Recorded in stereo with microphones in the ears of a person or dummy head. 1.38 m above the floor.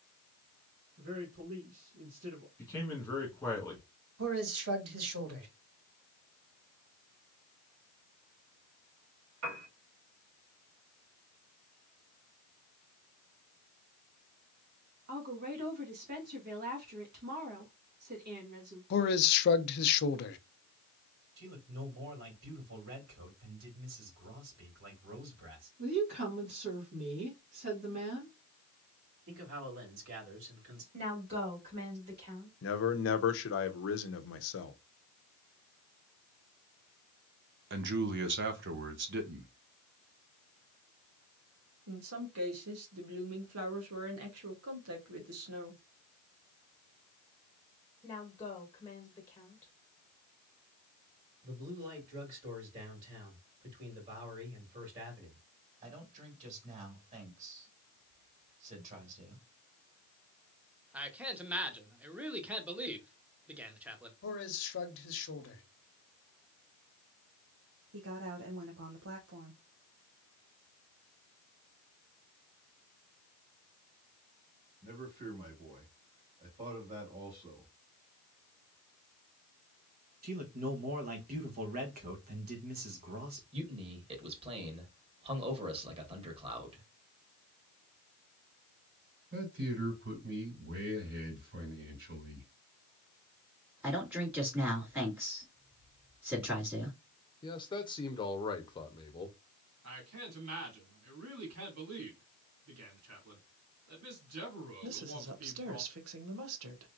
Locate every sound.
1.0 s a man speaking: 70° right (ahead or behind), 1.8 m
2.6 s a man speaking: 10° left (ahead or behind), 1.5 m
4.2 s a man speaking: 85° right, 2 m
9.4 s a piano: 85° right, 1.7 m
15.1 s a woman speaking: 50° right (ahead or behind), 1.5 m
18.9 s a man speaking: 60° left (ahead or behind), 0.7 m
21.4 s a man speaking: 65° right (ahead or behind), 3 m
25.8 s a woman speaking: 55° right (ahead or behind), 2 m
29.3 s a man speaking: 75° right (ahead or behind), 2 m
30.9 s a woman speaking: 50° right (ahead or behind), 3 m
32.6 s a man speaking: 75° left (ahead or behind), 0.7 m
37.7 s a man speaking: 60° right (ahead or behind), 0.8 m
41.9 s a woman speaking: 80° right, 1.1 m
48.0 s a woman speaking: 20° left (ahead or behind), 1.0 m
51.4 s a man speaking: 35° right (ahead or behind), 2.0 m
55.8 s a man speaking: 40° right (ahead or behind), 2 m
60.9 s a man speaking: 10° right (ahead or behind), 1.0 m
64.2 s a man speaking: 65° left (ahead or behind), 1.1 m
67.9 s a woman speaking: 65° right (ahead or behind), 0.8 m
74.8 s a man speaking: 45° right (ahead or behind), 3 m
80.2 s a man speaking: 45° right (ahead or behind), 1.1 m
83.5 s a man speaking: 30° right (ahead or behind), 1.7 m
89.3 s a man speaking: 65° right (ahead or behind), 3 m
93.8 s a man speaking: 10° right (ahead or behind), 2.5 m
97.4 s a man speaking: 25° left (ahead or behind), 0.9 m
99.8 s a man speaking: 80° right, 2.5 m
104.8 s a woman speaking: 80° right, 1.0 m